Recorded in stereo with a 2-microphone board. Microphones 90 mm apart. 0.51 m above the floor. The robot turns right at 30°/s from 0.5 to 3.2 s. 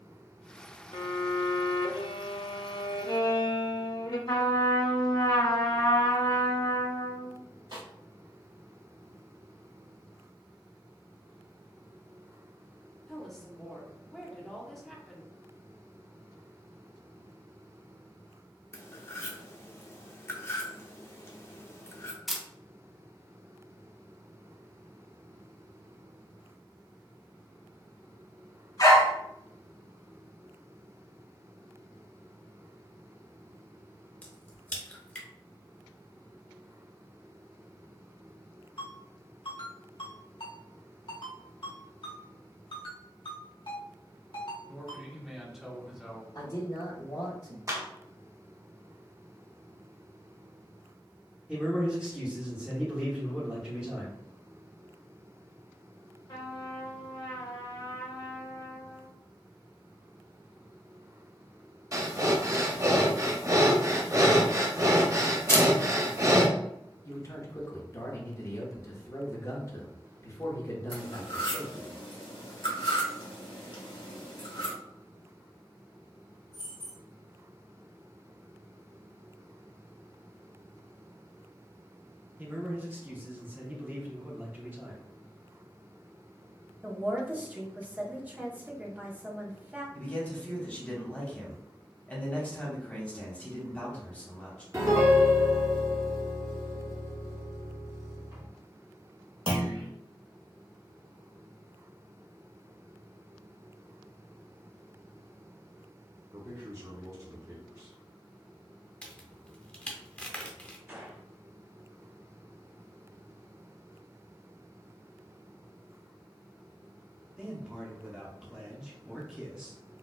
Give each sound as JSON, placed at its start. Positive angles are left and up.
{"t": 0.9, "sound": "a violin", "azimuth_deg": 60, "distance_m": 0.5}
{"t": 4.3, "sound": "a trumpet", "side_deg": 75, "distance_m": 1.8}
{"t": 7.7, "sound": "a snare drum", "side_deg": -60, "distance_m": 1.9}
{"t": 13.1, "sound": "a woman speaking", "side_deg": 5, "distance_m": 0.9}
{"t": 18.7, "sound": "cutlery clinking", "side_deg": 30, "distance_m": 0.6}
{"t": 22.3, "sound": "a camera shutter", "side_deg": 0, "distance_m": 0.5}
{"t": 28.8, "sound": "a dog barking", "side_deg": 50, "distance_m": 2.0}
{"t": 34.2, "sound": "a crack", "side_deg": 20, "distance_m": 0.7}
{"t": 38.8, "sound": "a ringtone", "side_deg": 80, "distance_m": 1.7}
{"t": 44.7, "sound": "a man speaking", "side_deg": -5, "distance_m": 1.1}
{"t": 46.4, "sound": "a man speaking", "side_deg": 45, "distance_m": 1.7}
{"t": 47.7, "sound": "a clap", "side_deg": -35, "distance_m": 0.8}
{"t": 51.5, "sound": "a man speaking", "side_deg": -10, "distance_m": 1.0}
{"t": 56.3, "sound": "a trumpet", "side_deg": 50, "distance_m": 1.0}
{"t": 61.9, "sound": "breathing", "side_deg": -40, "distance_m": 0.5}
{"t": 65.5, "sound": "a camera shutter", "side_deg": 30, "distance_m": 0.6}
{"t": 67.0, "sound": "a man speaking", "side_deg": 40, "distance_m": 1.0}
{"t": 70.9, "sound": "cutlery clinking", "side_deg": 80, "distance_m": 1.4}
{"t": 76.5, "sound": "keys jangling", "side_deg": 50, "distance_m": 1.1}
{"t": 82.4, "sound": "a man speaking", "side_deg": -20, "distance_m": 0.8}
{"t": 86.8, "sound": "a woman speaking", "side_deg": -15, "distance_m": 0.7}
{"t": 90.0, "sound": "a man speaking", "side_deg": 15, "distance_m": 1.2}
{"t": 94.7, "sound": "a piano", "side_deg": -35, "distance_m": 1.0}
{"t": 99.5, "sound": "a clunk", "side_deg": -60, "distance_m": 0.7}
{"t": 106.3, "sound": "a man speaking", "side_deg": -35, "distance_m": 0.9}
{"t": 109.0, "sound": "a crack", "side_deg": 10, "distance_m": 0.7}
{"t": 110.9, "sound": "a gunshot", "side_deg": -25, "distance_m": 1.3}
{"t": 117.4, "sound": "a man speaking", "side_deg": -10, "distance_m": 0.7}